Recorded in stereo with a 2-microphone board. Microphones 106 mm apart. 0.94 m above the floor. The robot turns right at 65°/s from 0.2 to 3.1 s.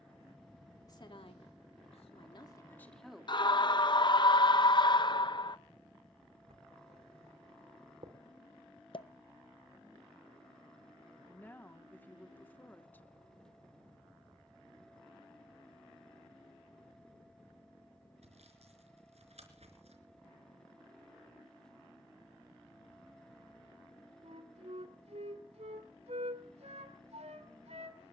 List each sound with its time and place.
0.9 s a woman speaking: 35° left, 2.0 m; by 3.3 s straight behind, 2.0 m
3.3 s a scream: 45° left (ahead or behind), 0.7 m
6.5 s writing: 80° right, 3 m
8.9 s a pop: 50° left (ahead or behind), 0.5 m
11.3 s a woman speaking: 15° left (ahead or behind), 0.9 m
18.2 s sawing: 80° right, 4 m
24.2 s a flute: 85° right, 3 m